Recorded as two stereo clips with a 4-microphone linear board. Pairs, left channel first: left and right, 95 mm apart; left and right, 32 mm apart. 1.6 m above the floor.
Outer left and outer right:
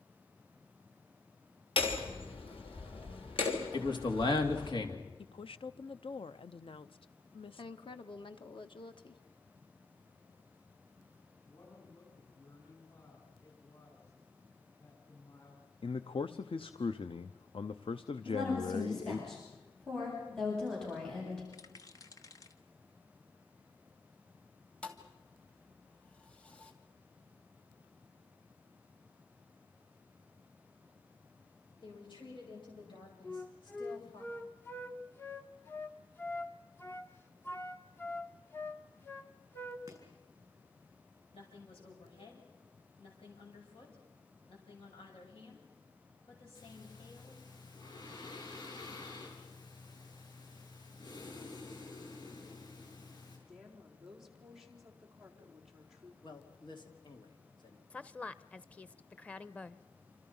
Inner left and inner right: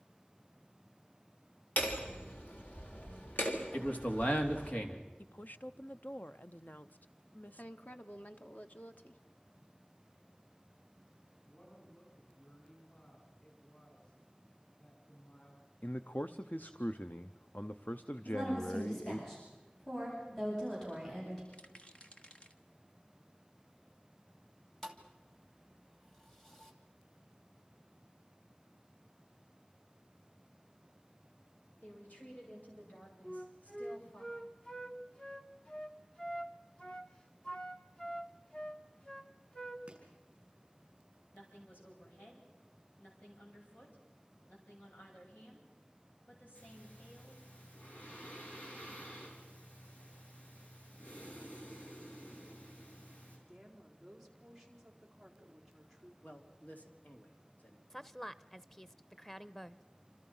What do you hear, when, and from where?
1.8 s hammering: 75° left (ahead or behind), 3 m
3.7 s a man speaking: 55° left (ahead or behind), 3 m
5.2 s a woman speaking: 70° left (ahead or behind), 0.7 m
7.6 s a woman speaking: 60° left (ahead or behind), 1.4 m
11.4 s a woman speaking: 45° left (ahead or behind), 9.5 m
15.8 s a man speaking: 70° left (ahead or behind), 0.7 m
18.2 s a woman speaking: 5° left (ahead or behind), 9.5 m
21.5 s a rattle: 40° left (ahead or behind), 1.3 m
24.8 s a thud: 15° left (ahead or behind), 2.5 m
31.8 s a woman speaking: 60° left (ahead or behind), 9 m
33.2 s a flute: 25° left (ahead or behind), 1.2 m
39.9 s chopping: 30° right (ahead or behind), 7 m
41.3 s a woman speaking: 75° left (ahead or behind), 7.5 m
46.5 s breathing: 50° left (ahead or behind), 6.5 m
53.5 s a woman speaking: 5° right (ahead or behind), 4.5 m
56.2 s a man speaking: 55° left (ahead or behind), 3 m
57.9 s a woman speaking: 15° left (ahead or behind), 0.8 m